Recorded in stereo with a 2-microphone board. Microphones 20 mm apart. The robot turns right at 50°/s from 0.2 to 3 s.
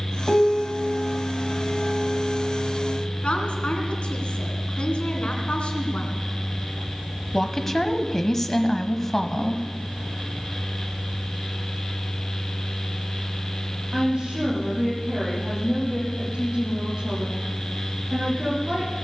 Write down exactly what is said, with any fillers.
Promise Article two, sir. Cleanser mouthwash and one. Walk at your own pace, and I will follow. I'm sure Maria Carey has no gift of teaching little children, and I feel quite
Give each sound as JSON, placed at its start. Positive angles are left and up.
{"t": 0.3, "sound": "a piano", "azimuth_deg": 175, "distance_m": 1.6}
{"t": 3.2, "sound": "a woman speaking", "side_deg": 60, "distance_m": 3.0}
{"t": 7.3, "sound": "a woman speaking", "side_deg": 10, "distance_m": 1.3}
{"t": 13.9, "sound": "a woman speaking", "side_deg": -60, "distance_m": 8.0}